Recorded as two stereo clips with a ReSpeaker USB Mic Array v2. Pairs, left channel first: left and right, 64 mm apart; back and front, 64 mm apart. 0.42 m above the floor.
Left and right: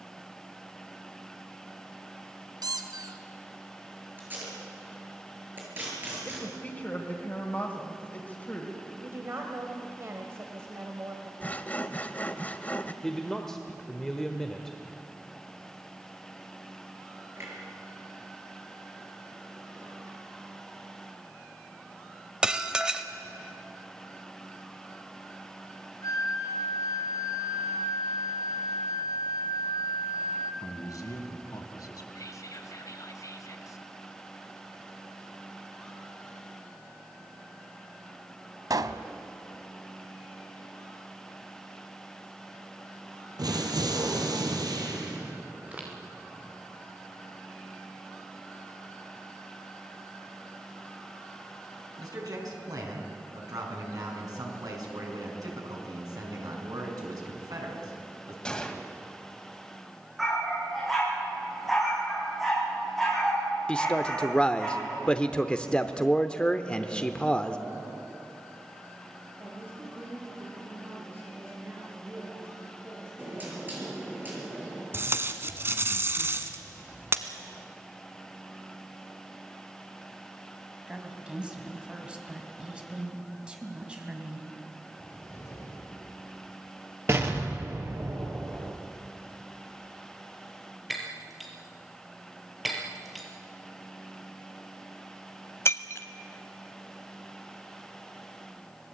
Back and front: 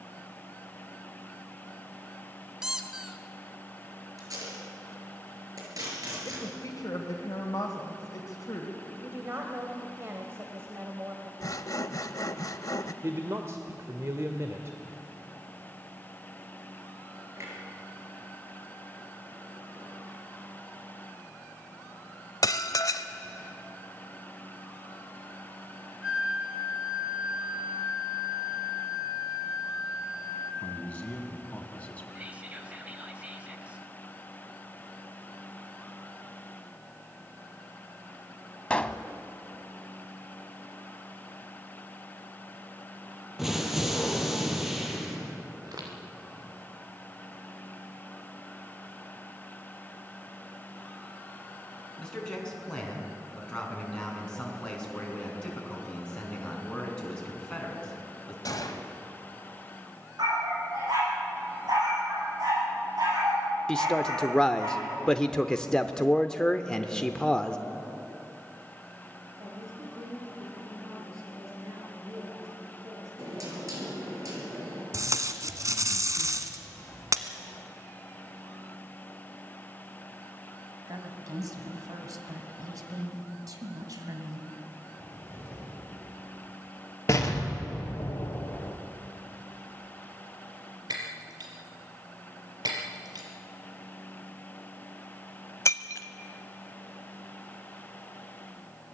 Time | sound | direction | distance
2.6 | a squeak | 80° right | 1.6 m
4.2 | tape being pulled | 30° right | 7 m
6.2 | a woman speaking | 150° left | 2 m
9.0 | a woman speaking | 45° right | 1.6 m
11.4 | sawing | 155° left | 0.8 m
13.0 | a man speaking | 10° left | 1.3 m
17.4 | a clunk | 40° right | 6.5 m
22.4 | dishes clattering | 165° right | 1.2 m
26.0 | a flute | 75° left | 3 m
30.6 | a man speaking | 110° left | 2.5 m
32.1 | whispering | 65° left | 2 m
38.7 | a pop | 110° right | 0.9 m
43.4 | an explosion | 85° right | 2.5 m
45.6 | footsteps | 20° right | 5 m
52.0 | a man speaking | 105° right | 5 m
58.5 | a gunshot | 165° left | 2 m
60.2 | a dog barking | straight ahead | 10 m
63.7 | a man speaking | 130° left | 0.8 m
69.4 | a woman speaking | 35° right | 7 m
73.2 | knocking | 30° right | 6.5 m
74.9 | tape being pulled | 40° right | 1.2 m
80.9 | a woman speaking | 15° right | 3 m
85.0 | a cupboard door | 40° left | 9.5 m
87.1 | an explosion | 140° right | 2.5 m
90.9 | breaking glass | straight ahead | 3 m
95.7 | breaking glass | 135° left | 0.7 m